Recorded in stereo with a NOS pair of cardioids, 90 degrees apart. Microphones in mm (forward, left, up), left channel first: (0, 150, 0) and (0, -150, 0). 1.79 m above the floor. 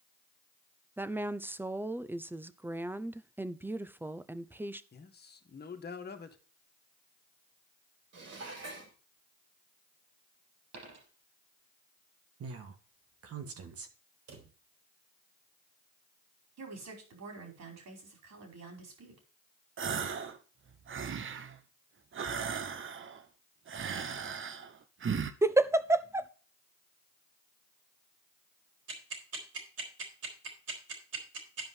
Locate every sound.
1.0 s a woman speaking: 5° right, 0.7 m
4.9 s a man speaking: 35° left, 1.7 m
8.1 s dishes clattering: 55° right, 3.5 m
10.7 s a dropped coin: 65° right, 6 m
12.4 s a woman speaking: 55° right, 1.6 m
14.3 s a drawer: 65° right, 4 m
16.6 s a woman speaking: 65° right, 5.5 m
19.8 s a gasp: 45° right, 1.0 m
25.4 s a giggle: 10° right, 0.7 m
28.9 s ticking: 60° right, 4 m